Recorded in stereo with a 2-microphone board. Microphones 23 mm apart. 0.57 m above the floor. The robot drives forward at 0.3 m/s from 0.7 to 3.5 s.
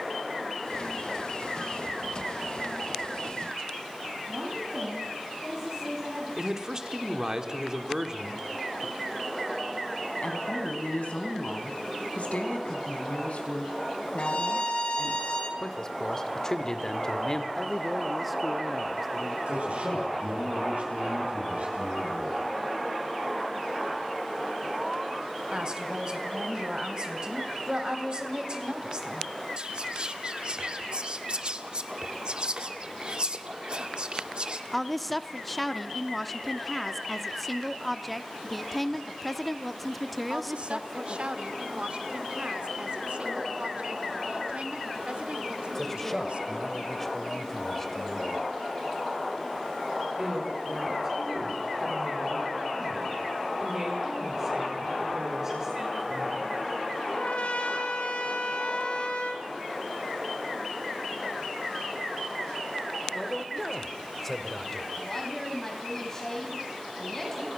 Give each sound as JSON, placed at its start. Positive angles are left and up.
{"t": 4.3, "sound": "a woman speaking", "side_deg": -25, "distance_m": 5.0}
{"t": 6.4, "sound": "a man speaking", "side_deg": -30, "distance_m": 1.8}
{"t": 10.2, "sound": "a woman speaking", "side_deg": 75, "distance_m": 4.0}
{"t": 14.2, "sound": "a violin", "side_deg": 50, "distance_m": 2.5}
{"t": 15.6, "sound": "a man speaking", "side_deg": 25, "distance_m": 1.6}
{"t": 17.6, "sound": "a man speaking", "side_deg": 0, "distance_m": 0.8}
{"t": 19.5, "sound": "a man speaking", "side_deg": -80, "distance_m": 9.0}
{"t": 25.5, "sound": "a woman speaking", "side_deg": -35, "distance_m": 3.5}
{"t": 29.6, "sound": "whispering", "side_deg": -45, "distance_m": 1.4}
{"t": 34.7, "sound": "a woman speaking", "side_deg": 0, "distance_m": 0.8}
{"t": 40.3, "sound": "a woman speaking", "side_deg": -55, "distance_m": 1.5}
{"t": 45.8, "sound": "a man speaking", "side_deg": 10, "distance_m": 2.0}
{"t": 50.2, "sound": "a woman speaking", "side_deg": -20, "distance_m": 10.0}
{"t": 57.0, "sound": "a trumpet", "side_deg": 60, "distance_m": 1.6}
{"t": 63.1, "sound": "a man speaking", "side_deg": 5, "distance_m": 2.5}
{"t": 65.0, "sound": "a woman speaking", "side_deg": 25, "distance_m": 4.0}